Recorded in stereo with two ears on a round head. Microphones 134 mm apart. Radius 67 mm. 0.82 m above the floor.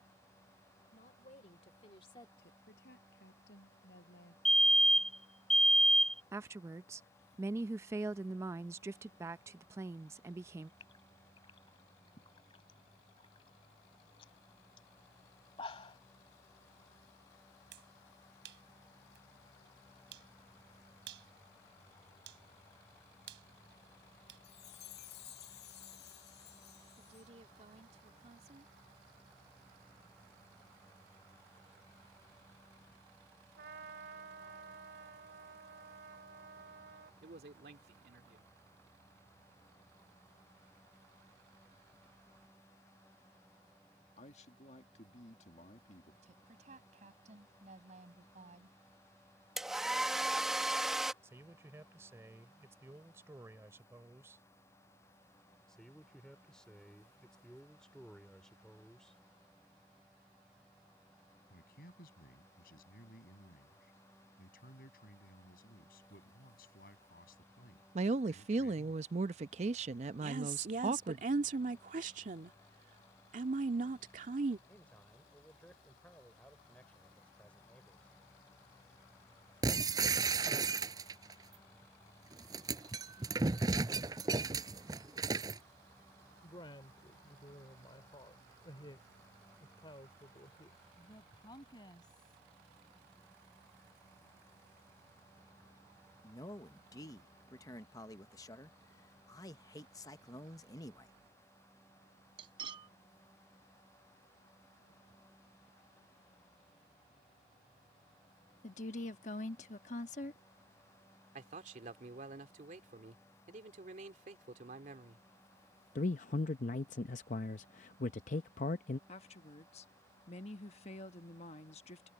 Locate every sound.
0.9 s a woman speaking: 55° left (ahead or behind); by 2.3 s 25° left (ahead or behind)
2.4 s a woman speaking: 80° left
4.5 s a fire alarm: 5° left (ahead or behind)
6.3 s a woman speaking: 20° right (ahead or behind)
10.8 s a gasp: 35° left (ahead or behind)
17.7 s a finger snap: 85° right
24.4 s a chime: 80° left
27.0 s a woman speaking: 45° right (ahead or behind)
33.6 s a trumpet: 85° right
37.2 s a man speaking: 75° right (ahead or behind)
44.2 s a man speaking: 45° left (ahead or behind)
46.2 s a woman speaking: 50° right (ahead or behind)
49.6 s a hair dryer: 5° right (ahead or behind)
51.2 s a man speaking: 15° right (ahead or behind)
55.7 s a man speaking: 5° left (ahead or behind)
61.5 s a man speaking: 65° left (ahead or behind)
68.0 s a woman speaking: 45° right (ahead or behind)
70.2 s a woman speaking: 55° right (ahead or behind)
74.7 s a man speaking: 10° left (ahead or behind)
79.6 s breaking glass: 25° right (ahead or behind)
86.4 s a woman speaking: 30° left (ahead or behind)
91.0 s a woman speaking: 25° left (ahead or behind)
96.2 s a man speaking: 25° left (ahead or behind)
102.4 s cutlery clinking: 30° right (ahead or behind)
108.6 s a woman speaking: 50° left (ahead or behind)
111.3 s a man speaking: 55° right (ahead or behind)
116.0 s a man speaking: 50° left (ahead or behind)
119.1 s a woman speaking: 45° left (ahead or behind)